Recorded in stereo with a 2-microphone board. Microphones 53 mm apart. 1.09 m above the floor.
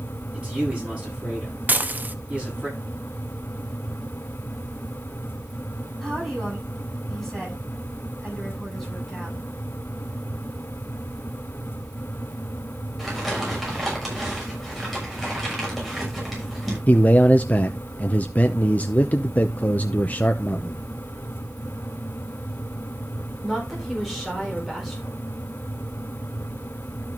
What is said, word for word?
It's you he's most afraid of. He is afraid. How do you, um, he said, and the reporters wrote down. He lay on his back, and his bent knees lifted the bedclothes into a sharp mountain. Not that he was shy or bashful.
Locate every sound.
0.3 s a man speaking: 20° right (ahead or behind), 10 m
1.7 s dishes clattering: 35° right (ahead or behind), 0.7 m
6.0 s a woman speaking: centre (ahead or behind), 10 m
13.0 s crumpling: centre (ahead or behind), 6 m
16.9 s a man speaking: 35° left (ahead or behind), 0.7 m
23.4 s a woman speaking: 5° right (ahead or behind), 4.5 m